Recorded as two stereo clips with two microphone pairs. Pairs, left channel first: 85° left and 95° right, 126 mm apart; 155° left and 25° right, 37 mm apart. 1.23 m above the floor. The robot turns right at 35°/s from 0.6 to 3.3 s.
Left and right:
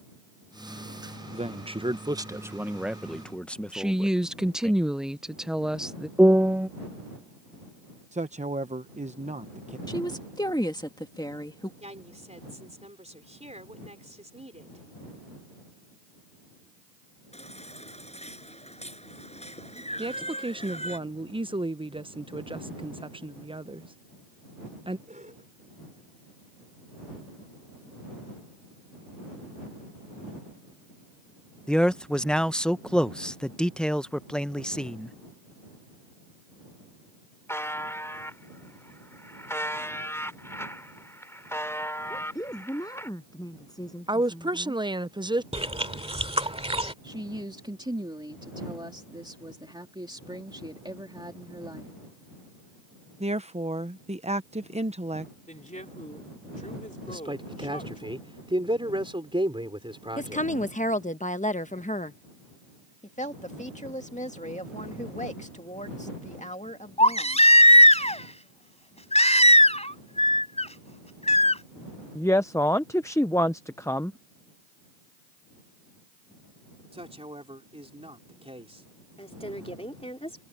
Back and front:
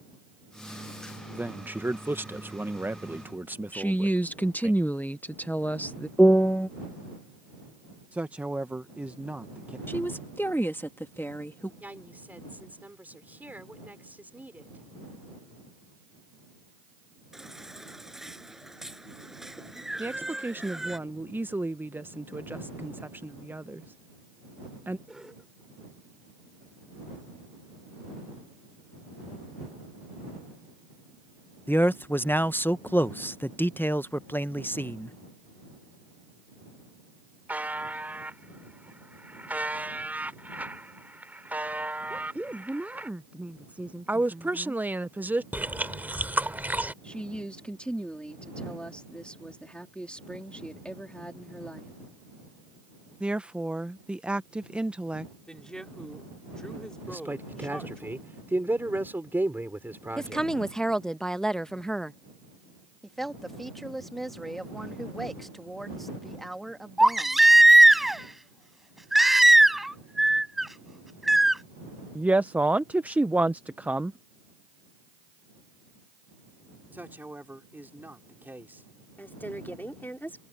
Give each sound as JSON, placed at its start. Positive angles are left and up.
{"t": 1.3, "sound": "a man speaking", "azimuth_deg": -65}
{"t": 3.7, "sound": "a woman speaking", "azimuth_deg": -175}
{"t": 6.2, "sound": "a piano", "azimuth_deg": -165}
{"t": 8.1, "sound": "a man speaking", "azimuth_deg": -70}
{"t": 9.9, "sound": "a woman speaking", "azimuth_deg": 145}
{"t": 11.8, "sound": "a woman speaking", "azimuth_deg": -65}
{"t": 17.3, "sound": "a baby crying", "azimuth_deg": 55}
{"t": 20.0, "sound": "a woman speaking", "azimuth_deg": -45}
{"t": 25.1, "sound": "a cough", "azimuth_deg": -100}
{"t": 31.7, "sound": "a man speaking", "azimuth_deg": 175}
{"t": 37.5, "sound": "a buzzer", "azimuth_deg": 20}
{"t": 42.1, "sound": "a woman speaking", "azimuth_deg": 30}
{"t": 44.1, "sound": "a woman speaking", "azimuth_deg": -45}
{"t": 45.5, "sound": "chewing", "azimuth_deg": -55}
{"t": 47.0, "sound": "a woman speaking", "azimuth_deg": -145}
{"t": 53.2, "sound": "a woman speaking", "azimuth_deg": -80}
{"t": 55.5, "sound": "a woman speaking", "azimuth_deg": 85}
{"t": 57.1, "sound": "a man speaking", "azimuth_deg": -45}
{"t": 60.2, "sound": "a woman speaking", "azimuth_deg": 80}
{"t": 63.0, "sound": "a woman speaking", "azimuth_deg": 70}
{"t": 67.0, "sound": "a baby crying", "azimuth_deg": 60}
{"t": 72.2, "sound": "a woman speaking", "azimuth_deg": 20}
{"t": 76.9, "sound": "a man speaking", "azimuth_deg": -55}
{"t": 79.2, "sound": "a woman speaking", "azimuth_deg": 125}